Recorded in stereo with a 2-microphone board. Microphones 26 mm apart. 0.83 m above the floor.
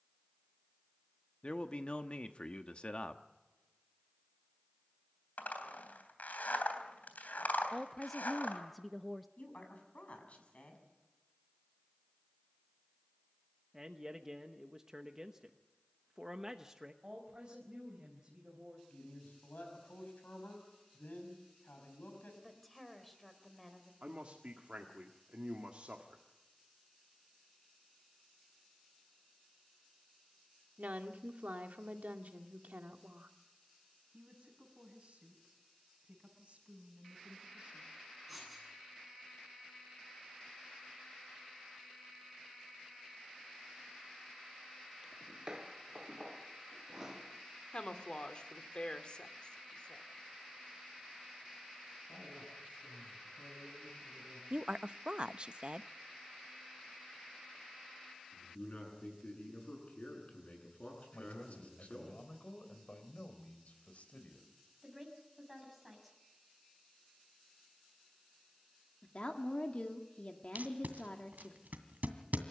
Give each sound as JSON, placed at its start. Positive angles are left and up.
{"t": 1.4, "sound": "a man speaking", "side_deg": 45, "distance_m": 1.1}
{"t": 5.4, "sound": "a zipper", "side_deg": 70, "distance_m": 3.0}
{"t": 7.7, "sound": "a woman speaking", "side_deg": 0, "distance_m": 0.6}
{"t": 9.4, "sound": "a woman speaking", "side_deg": 55, "distance_m": 6.5}
{"t": 13.7, "sound": "a man speaking", "side_deg": -20, "distance_m": 1.1}
{"t": 17.0, "sound": "a woman speaking", "side_deg": -25, "distance_m": 4.0}
{"t": 18.9, "sound": "a man speaking", "side_deg": 85, "distance_m": 6.0}
{"t": 22.4, "sound": "a woman speaking", "side_deg": 5, "distance_m": 3.5}
{"t": 24.0, "sound": "a man speaking", "side_deg": -45, "distance_m": 1.9}
{"t": 30.8, "sound": "a woman speaking", "side_deg": -65, "distance_m": 1.9}
{"t": 34.1, "sound": "a woman speaking", "side_deg": -40, "distance_m": 7.0}
{"t": 38.3, "sound": "writing", "side_deg": 0, "distance_m": 8.5}
{"t": 45.0, "sound": "footsteps", "side_deg": -20, "distance_m": 0.9}
{"t": 47.7, "sound": "a woman speaking", "side_deg": 40, "distance_m": 2.0}
{"t": 52.1, "sound": "a man speaking", "side_deg": 70, "distance_m": 7.5}
{"t": 54.5, "sound": "a woman speaking", "side_deg": -35, "distance_m": 0.5}
{"t": 58.3, "sound": "a man speaking", "side_deg": 55, "distance_m": 9.0}
{"t": 61.1, "sound": "a man speaking", "side_deg": 55, "distance_m": 4.0}
{"t": 64.8, "sound": "a woman speaking", "side_deg": 0, "distance_m": 6.0}
{"t": 69.0, "sound": "a woman speaking", "side_deg": 45, "distance_m": 2.0}
{"t": 70.5, "sound": "tape being pulled", "side_deg": -80, "distance_m": 2.5}